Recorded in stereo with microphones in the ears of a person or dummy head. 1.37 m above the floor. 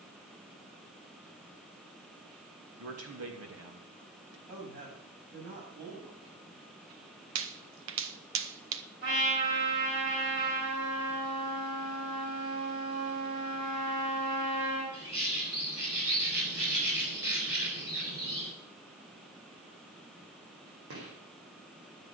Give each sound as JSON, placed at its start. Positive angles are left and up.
{"t": 2.8, "sound": "a man speaking", "side_deg": -80, "distance_m": 2.5}
{"t": 4.5, "sound": "a woman speaking", "side_deg": -60, "distance_m": 8.5}
{"t": 7.3, "sound": "a pop", "side_deg": -70, "distance_m": 0.9}
{"t": 9.0, "sound": "a trumpet", "side_deg": -55, "distance_m": 4.5}
{"t": 14.9, "sound": "a bird", "side_deg": -80, "distance_m": 8.5}
{"t": 20.9, "sound": "a gunshot", "side_deg": -65, "distance_m": 5.0}